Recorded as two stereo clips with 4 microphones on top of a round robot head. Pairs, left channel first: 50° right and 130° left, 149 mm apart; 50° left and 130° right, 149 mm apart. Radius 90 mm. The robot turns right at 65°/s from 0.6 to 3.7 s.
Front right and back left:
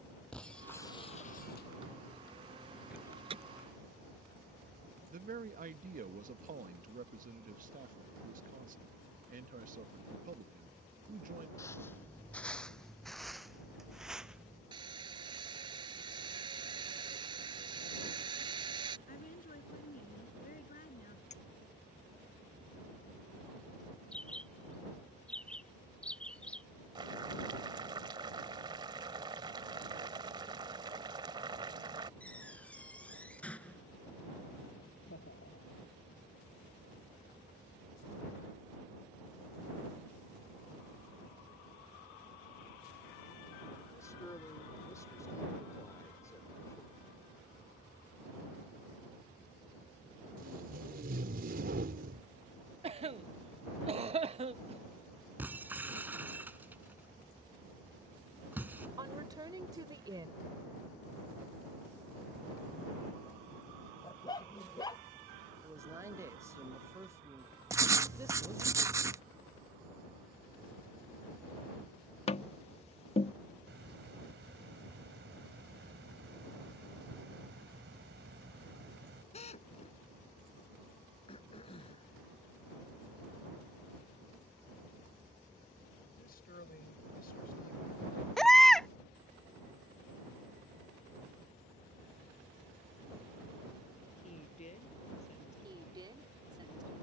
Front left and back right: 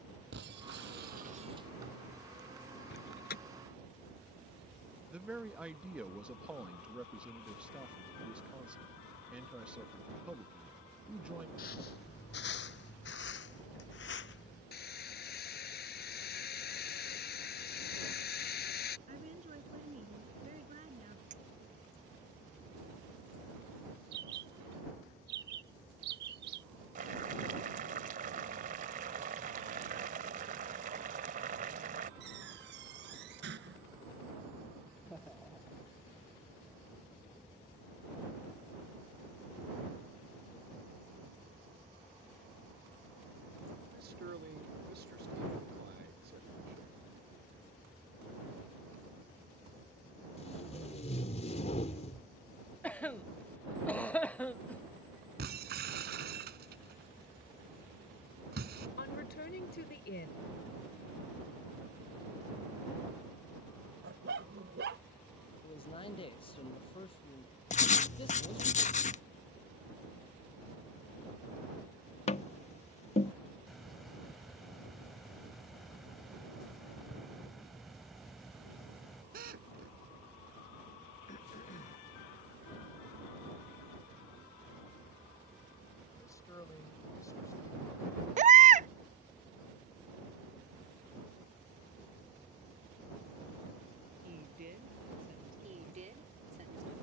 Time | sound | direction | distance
0.3 | breaking glass | 135° right | ?
2.9 | a door slam | 45° left | ?
5.1 | a man speaking | 145° left | ?
11.6 | footsteps | 20° left | ?
14.7 | hammering | 65° left | ?
19.1 | a woman speaking | 85° right | ?
21.3 | a clink | 90° right | ?
24.1 | a bird | 135° right | ?
26.9 | boiling | 170° right | ?
32.2 | a door slam | 130° right | ?
34.8 | laughter | 40° right | ?
43.9 | a man speaking | 120° right | ?
50.4 | tape being pulled | 100° left | ?
52.8 | a cough | 125° left | ?
55.4 | breaking glass | 150° right | ?
59.0 | a woman speaking | 65° left | ?
64.0 | a dog barking | 115° right | ?
65.6 | a man speaking | 70° left | ?
67.7 | writing | 65° left | ?
72.3 | tapping | straight ahead | ?
73.7 | a hiss | 140° left | ?
79.3 | a drill | 100° right | ?
81.3 | throat clearing | 5° left | ?
86.2 | a man speaking | 20° right | ?
88.4 | a baby crying | 135° right | ?
94.2 | a woman speaking | 95° right | ?
95.6 | a woman speaking | 170° right | ?